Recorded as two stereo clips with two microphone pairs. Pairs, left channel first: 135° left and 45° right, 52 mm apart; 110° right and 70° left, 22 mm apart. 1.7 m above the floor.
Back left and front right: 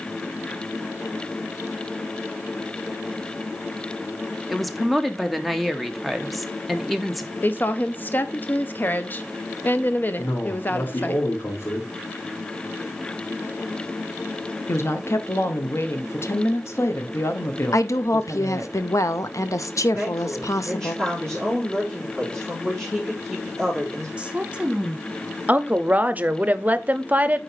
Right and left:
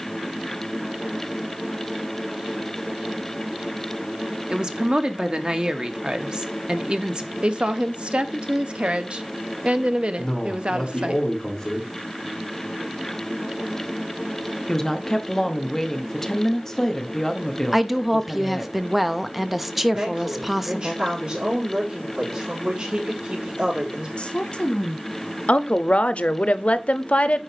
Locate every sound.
4.5 s a woman speaking: 45° left, 0.8 m
7.4 s a woman speaking: 85° left, 0.7 m
10.2 s a man speaking: straight behind, 4 m
14.7 s a woman speaking: 175° left, 0.9 m
17.7 s a woman speaking: 145° left, 0.6 m
19.9 s a woman speaking: 60° left, 3.5 m
24.2 s a woman speaking: 110° right, 1.0 m
25.5 s a woman speaking: 105° right, 0.5 m